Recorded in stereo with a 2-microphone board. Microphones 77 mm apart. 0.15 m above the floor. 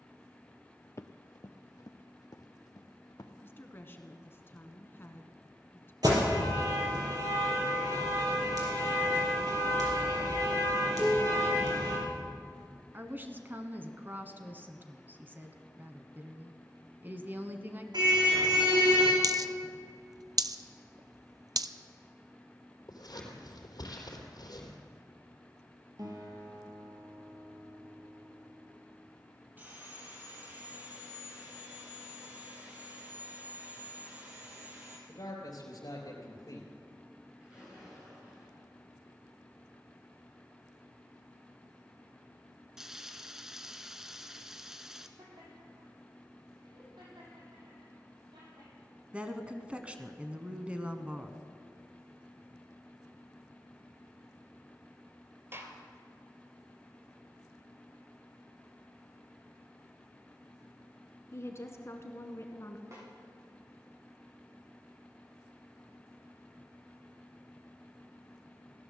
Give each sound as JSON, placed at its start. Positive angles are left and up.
{"t": 1.0, "sound": "running footsteps", "side_deg": 40, "distance_m": 0.7}
{"t": 3.4, "sound": "a woman speaking", "side_deg": 30, "distance_m": 1.3}
{"t": 6.0, "sound": "an alarm", "side_deg": -60, "distance_m": 4.5}
{"t": 11.0, "sound": "a piano", "side_deg": -30, "distance_m": 0.7}
{"t": 12.9, "sound": "a woman speaking", "side_deg": -25, "distance_m": 1.2}
{"t": 17.9, "sound": "a car horn", "side_deg": -80, "distance_m": 4.5}
{"t": 19.2, "sound": "a dropped coin", "side_deg": -60, "distance_m": 0.5}
{"t": 22.9, "sound": "scissors", "side_deg": 65, "distance_m": 3.0}
{"t": 26.0, "sound": "a guitar", "side_deg": -65, "distance_m": 4.0}
{"t": 29.6, "sound": "sawing", "side_deg": -25, "distance_m": 3.0}
{"t": 35.1, "sound": "a man speaking", "side_deg": 65, "distance_m": 3.5}
{"t": 37.4, "sound": "a splash", "side_deg": -15, "distance_m": 8.0}
{"t": 42.8, "sound": "frying", "side_deg": -5, "distance_m": 0.9}
{"t": 45.2, "sound": "laughter", "side_deg": -80, "distance_m": 5.5}
{"t": 49.1, "sound": "a woman speaking", "side_deg": -15, "distance_m": 1.0}
{"t": 55.5, "sound": "a gunshot", "side_deg": -35, "distance_m": 2.0}
{"t": 61.3, "sound": "a woman speaking", "side_deg": 40, "distance_m": 1.6}
{"t": 62.9, "sound": "a snare drum", "side_deg": -45, "distance_m": 7.0}